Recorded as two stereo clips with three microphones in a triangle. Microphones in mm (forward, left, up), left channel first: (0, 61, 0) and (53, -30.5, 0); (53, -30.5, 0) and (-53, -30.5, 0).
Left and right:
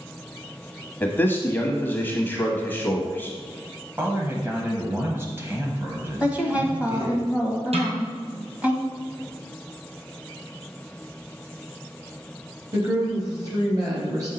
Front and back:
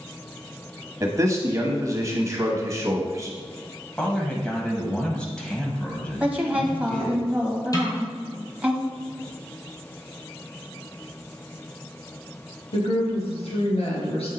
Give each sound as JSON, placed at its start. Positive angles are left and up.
{"t": 1.0, "sound": "a man speaking", "azimuth_deg": 170, "distance_m": 1.1}
{"t": 4.0, "sound": "a man speaking", "azimuth_deg": -65, "distance_m": 1.3}
{"t": 6.2, "sound": "a woman speaking", "azimuth_deg": -120, "distance_m": 1.1}
{"t": 7.7, "sound": "a snare drum", "azimuth_deg": -55, "distance_m": 2.5}
{"t": 12.7, "sound": "a woman speaking", "azimuth_deg": -10, "distance_m": 3.0}